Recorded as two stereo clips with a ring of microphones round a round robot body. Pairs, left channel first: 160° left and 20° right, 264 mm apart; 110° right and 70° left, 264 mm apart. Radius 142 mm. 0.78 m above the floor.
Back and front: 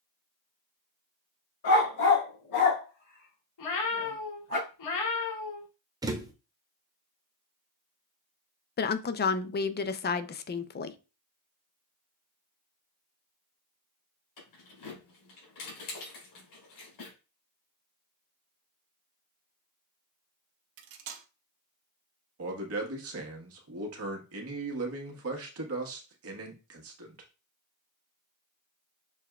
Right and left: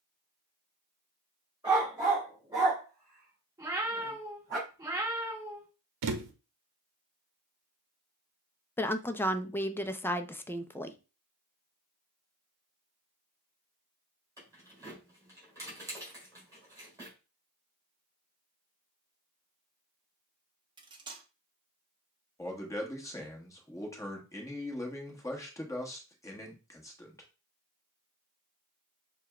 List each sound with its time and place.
1.6 s a dog barking: 145° left, 2 m
3.6 s a cat meowing: 145° left, 1.2 m
6.0 s a thud: 55° left, 0.8 m
8.8 s a woman speaking: 170° left, 0.5 m
14.4 s keys jangling: 145° left, 3.5 m
20.8 s cutlery clinking: 5° right, 0.7 m
22.4 s a man speaking: 35° right, 1.4 m